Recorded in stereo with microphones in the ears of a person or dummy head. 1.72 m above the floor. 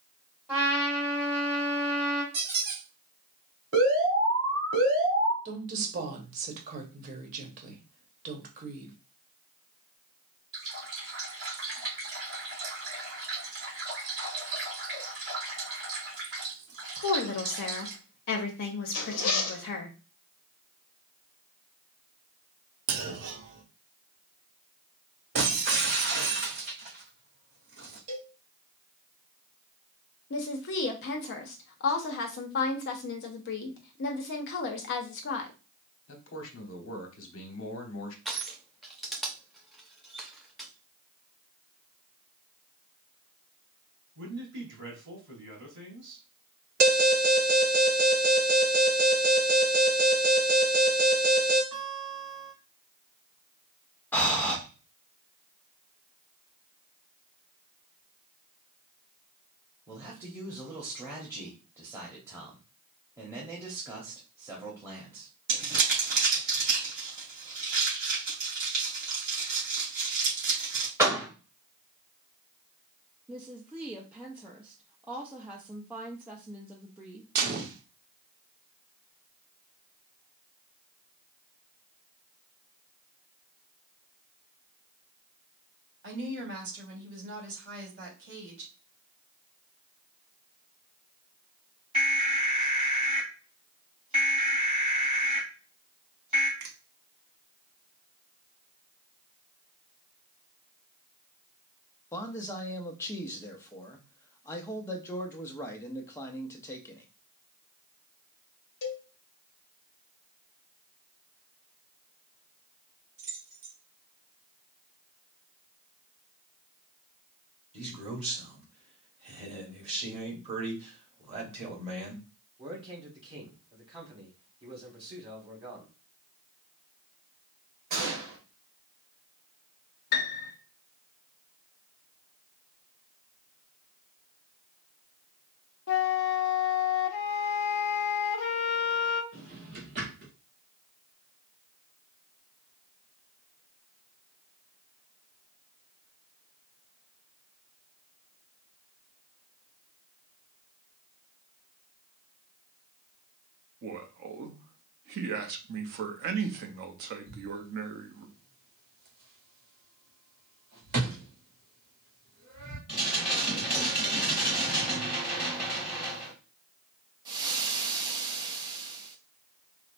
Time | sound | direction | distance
0.5 | a trumpet | 5° right (ahead or behind) | 1.3 m
2.3 | a squeak | 35° right (ahead or behind) | 2.0 m
3.7 | an alarm | 60° right (ahead or behind) | 1.7 m
5.5 | a woman speaking | 45° right (ahead or behind) | 1.0 m
10.5 | a running tap | 55° right (ahead or behind) | 1.8 m
17.0 | a woman speaking | 65° left (ahead or behind) | 0.5 m
18.9 | a zipper | 75° left (ahead or behind) | 0.8 m
22.9 | a clunk | 70° right (ahead or behind) | 0.9 m
25.4 | breaking glass | 45° right (ahead or behind) | 3 m
28.1 | a cowbell | 35° right (ahead or behind) | 1.1 m
30.3 | a woman speaking | 60° left (ahead or behind) | 0.7 m
36.1 | a man speaking | 75° left (ahead or behind) | 1.0 m
38.2 | crushing | centre (ahead or behind) | 0.5 m
44.1 | a man speaking | 65° right (ahead or behind) | 2.5 m
46.8 | an alarm | 60° right (ahead or behind) | 1.9 m
51.7 | a guitar | 40° right (ahead or behind) | 2 m
54.1 | breathing | 10° left (ahead or behind) | 0.6 m
59.9 | a man speaking | 15° right (ahead or behind) | 0.8 m
65.5 | crumpling | 50° right (ahead or behind) | 2 m
71.0 | a door slam | 20° right (ahead or behind) | 0.9 m
73.3 | a woman speaking | 5° right (ahead or behind) | 0.5 m
77.3 | a gunshot | 50° right (ahead or behind) | 0.8 m
86.0 | a woman speaking | 65° right (ahead or behind) | 1.8 m
91.9 | an alarm | 35° right (ahead or behind) | 1.8 m
96.6 | a finger snap | 55° right (ahead or behind) | 0.7 m
102.1 | a man speaking | 15° left (ahead or behind) | 0.6 m
108.8 | a cowbell | 60° left (ahead or behind) | 0.8 m
113.2 | keys jangling | 40° right (ahead or behind) | 1.4 m
117.7 | a man speaking | 35° right (ahead or behind) | 1.2 m
122.6 | a man speaking | 25° right (ahead or behind) | 1.3 m
127.9 | a gunshot | 45° right (ahead or behind) | 2 m
130.1 | a piano | 55° left (ahead or behind) | 0.8 m
135.9 | a flute | 60° left (ahead or behind) | 0.6 m
139.3 | a drawer | 50° right (ahead or behind) | 1.8 m
153.8 | a man speaking | 55° right (ahead or behind) | 0.6 m
157.3 | a thud | 55° right (ahead or behind) | 1.9 m
162.9 | dishes clattering | centre (ahead or behind) | 1.4 m
167.2 | frying | 20° right (ahead or behind) | 0.6 m